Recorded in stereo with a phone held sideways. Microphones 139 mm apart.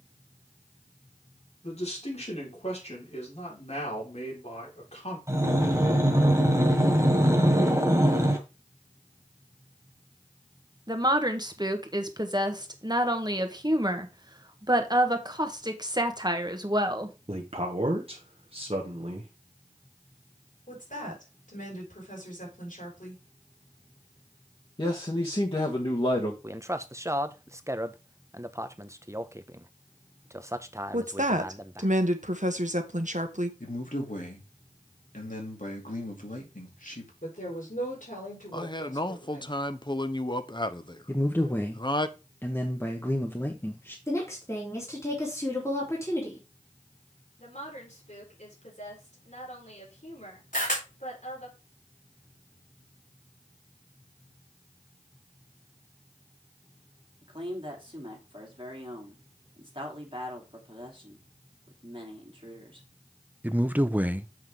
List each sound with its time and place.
1.6 s a man speaking: 55° left (ahead or behind), 5 m
5.3 s breathing: 20° right (ahead or behind), 1.8 m
10.9 s a woman speaking: 30° right (ahead or behind), 1.3 m
17.3 s a man speaking: 45° right (ahead or behind), 1.2 m
20.7 s a woman speaking: 85° left, 5.5 m
24.8 s a man speaking: 40° left (ahead or behind), 1.5 m
26.4 s a man speaking: 20° right (ahead or behind), 0.8 m
30.9 s a woman speaking: 65° right (ahead or behind), 1.3 m
33.6 s a man speaking: 80° left, 2.5 m
37.2 s a woman speaking: 85° left, 5 m
38.5 s a man speaking: 35° left (ahead or behind), 0.8 m
41.1 s a man speaking: 15° left (ahead or behind), 1.0 m
44.1 s a woman speaking: 20° left (ahead or behind), 3.5 m
47.4 s a woman speaking: 65° left (ahead or behind), 4 m
50.5 s a camera shutter: 85° left, 3.5 m
57.2 s a man speaking: 40° right (ahead or behind), 3 m
63.4 s a man speaking: 10° right (ahead or behind), 0.7 m